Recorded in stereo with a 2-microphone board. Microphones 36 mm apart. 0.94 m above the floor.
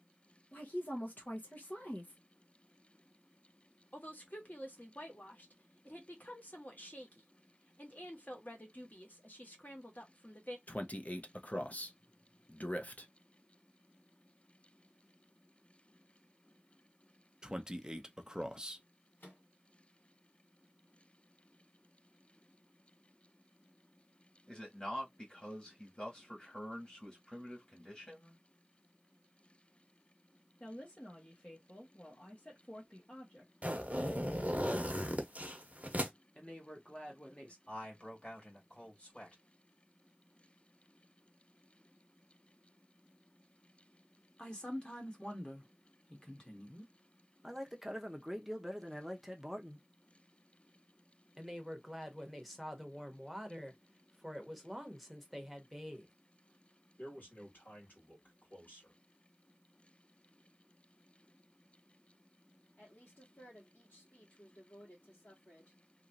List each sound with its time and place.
0.5 s a woman speaking: 60° left (ahead or behind), 1.0 m
3.9 s a woman speaking: 55° left (ahead or behind), 1.2 m
10.7 s a man speaking: 45° left (ahead or behind), 0.6 m
17.4 s a man speaking: 20° right (ahead or behind), 0.5 m
19.2 s a microwave: 85° left, 2.0 m
24.5 s a man speaking: 25° left (ahead or behind), 1.9 m
30.6 s a woman speaking: 50° left (ahead or behind), 1.1 m
33.6 s a zipper: 40° right (ahead or behind), 0.9 m
36.4 s a woman speaking: 35° left (ahead or behind), 1.3 m
37.7 s a man speaking: 35° left (ahead or behind), 1.8 m
44.4 s a man speaking: 30° left (ahead or behind), 1.3 m
47.4 s a man speaking: 5° right (ahead or behind), 0.8 m
51.4 s a woman speaking: centre (ahead or behind), 0.9 m
57.0 s a man speaking: 65° left (ahead or behind), 2 m
62.8 s a woman speaking: 75° left (ahead or behind), 1.7 m